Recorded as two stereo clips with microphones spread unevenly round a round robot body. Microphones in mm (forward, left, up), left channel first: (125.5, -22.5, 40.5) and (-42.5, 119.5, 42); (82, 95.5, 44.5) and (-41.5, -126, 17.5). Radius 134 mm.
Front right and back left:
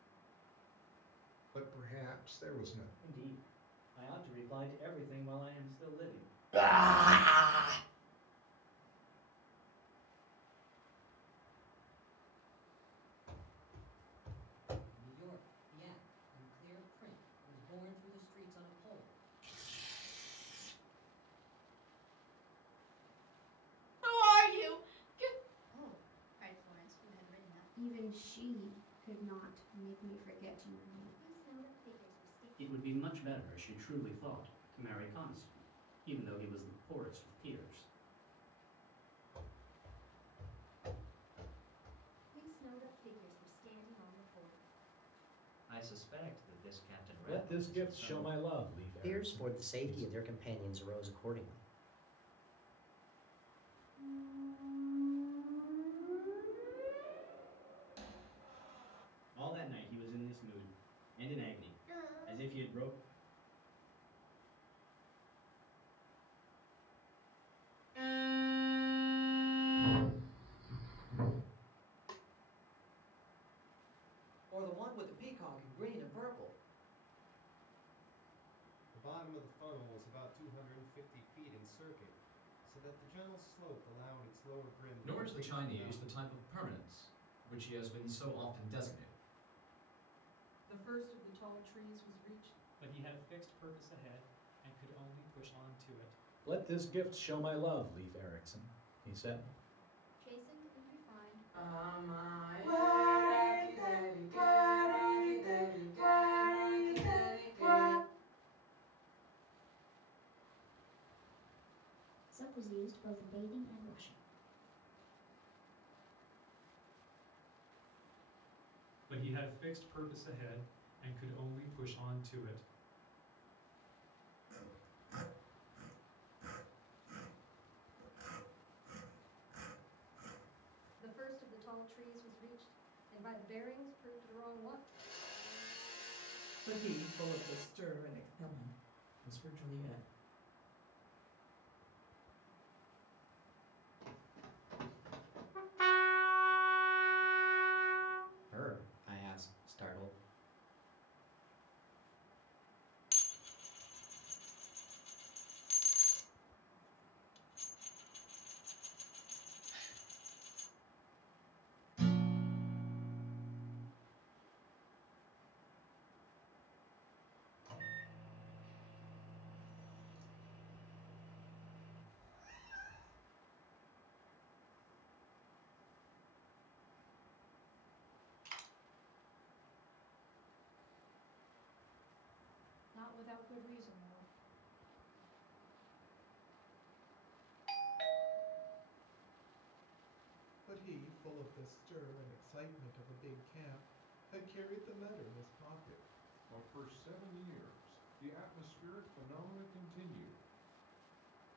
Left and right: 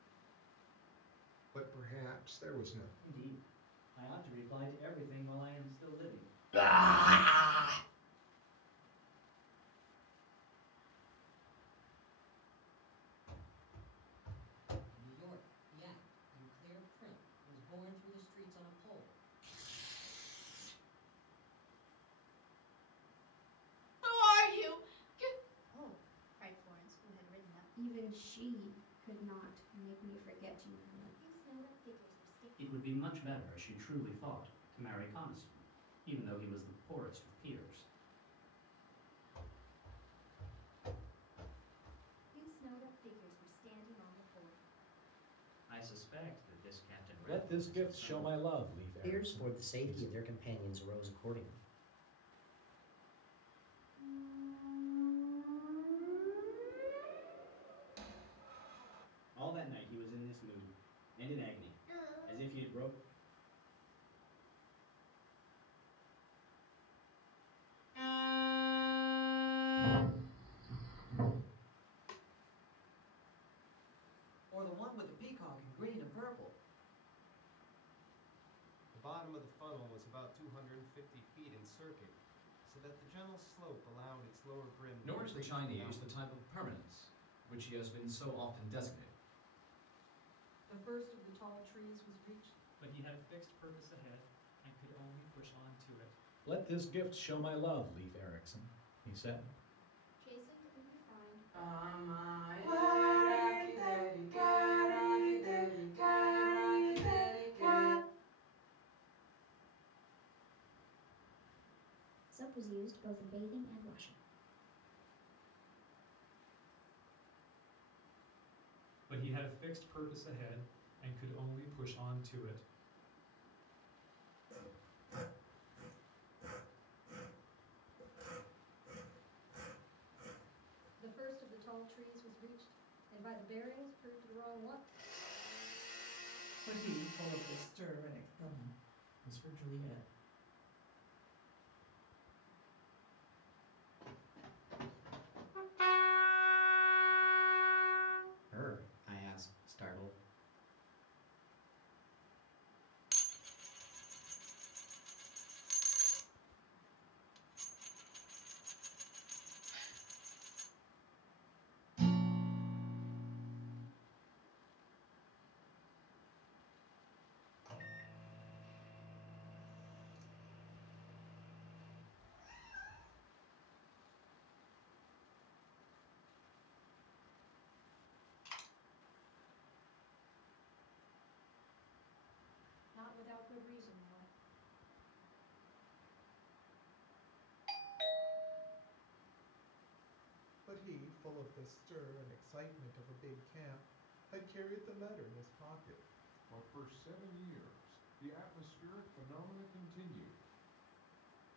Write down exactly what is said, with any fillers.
But perhaps there was none. Indeed. I ought to reply to everything while I am still living. Ah! New York, the act, in clear print, was borne through the streets on a pole. Who are you? Get- Oh, cried Florence, who had written up. Even she could not make me forget you, Will. You smelled up figures were sticky. It would be much better, she truly thought, to marry Coniston, even though he was the poorest of peers. You smelled up figures were standing on the pole. I suspect that this Captain Redbone Let this gift show my love, Leif Erikson. Fears for the safety of their companions arose accordingly. All that night he was in this mood, and in agony, as if he had broke... Or the one with the peacock in green and purple. The bottom of the funnel was about two hundred fifty feet in circuit, so that the gentle slope allowed its lower brim... Nor is the Chinese the type of permanence, which he has been so often designated. The first of the tall trees was reached. But he had a fixed purpose ahead, and could only push on to it. Let this gift show my love, Leif Erikson, he said. Chastened and refined. Soap was used both in bathing and washing. But he had a fixed purpose ahead, and could only push on to it. The first of the tall trees was reached, and by the bearings proved the wrong one. But he, full of the stir and excitement, was for Juliet. Her? I asked, startled. Not without good reason, Will. But he, full of the stir and excitement of a big camp, had carried the letter in his pocket. But for seven years, the atmospheric phenomena continued.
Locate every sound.
1.5 s a man speaking: 130° left, 1.1 m; by 2.9 s 70° right, 1.2 m
3.0 s a man speaking: 90° left, 1.8 m
6.5 s a scream: 65° left, 1.4 m
13.3 s running footsteps: 100° left, 1.4 m; by 14.8 s 55° left, 0.8 m
14.9 s a man speaking: 160° right, 1.5 m
19.4 s tearing paper: 85° left, 1.9 m
24.0 s a shout: 60° left, 1.4 m
25.7 s a woman speaking: 165° left, 1.3 m
27.8 s a woman speaking: 90° left, 3 m
31.2 s a woman speaking: 160° right, 1.5 m
32.6 s a man speaking: 150° left, 1.8 m
39.4 s running footsteps: 70° left, 1.0 m; by 42.0 s 90° left, 3 m
42.3 s a woman speaking: 120° left, 1.9 m
45.7 s a man speaking: 75° left, 2.5 m
47.3 s a man speaking: 100° right, 0.8 m
49.0 s a man speaking: 55° left, 0.9 m
54.0 s a squeak: 160° right, 0.6 m
59.4 s a man speaking: 120° left, 2.5 m
61.9 s a child speaking: 115° left, 2.5 m
68.0 s a violin: 95° left, 3 m
69.8 s a crack: 175° left, 1.8 m
72.1 s a snare drum: 35° left, 0.5 m
74.5 s a man speaking: 90° left, 1.5 m
78.9 s a man speaking: 40° right, 1.1 m
85.0 s a man speaking: 130° left, 3 m
90.7 s a woman speaking: 150° left, 2.5 m
92.8 s a man speaking: 85° left, 2.5 m
96.5 s a man speaking: 75° left, 1.1 m
100.2 s a woman speaking: 60° left, 1.5 m
101.5 s singing: straight behind, 2 m
107.0 s a thud: 80° left, 2.5 m
112.3 s a woman speaking: 90° right, 1.3 m
119.1 s a man speaking: 170° left, 2.0 m
124.5 s sawing: 165° left, 0.9 m
131.0 s a woman speaking: 135° right, 1.5 m
134.9 s a blender: 10° left, 0.8 m
136.7 s a woman speaking: 140° left, 2.0 m
138.4 s a woman speaking: 70° left, 1.8 m
144.0 s running footsteps: 145° left, 1.2 m; by 145.4 s 110° left, 2.0 m
145.6 s a trumpet: 10° left, 1.4 m
148.5 s a man speaking: 100° left, 1.3 m
153.1 s dishes clattering: 45° right, 0.5 m
159.7 s a gasp: 160° right, 1.5 m
162.0 s a guitar: 175° right, 1.5 m
167.7 s a microwave: 165° left, 0.9 m
172.1 s a cat meowing: 80° left, 1.5 m
178.4 s a dropped coin: 85° left, 1.4 m
182.9 s a woman speaking: 120° left, 3 m
187.7 s a doorbell: 115° right, 1.4 m
190.7 s a woman speaking: 65° right, 1.3 m
196.5 s a man speaking: 125° left, 1.1 m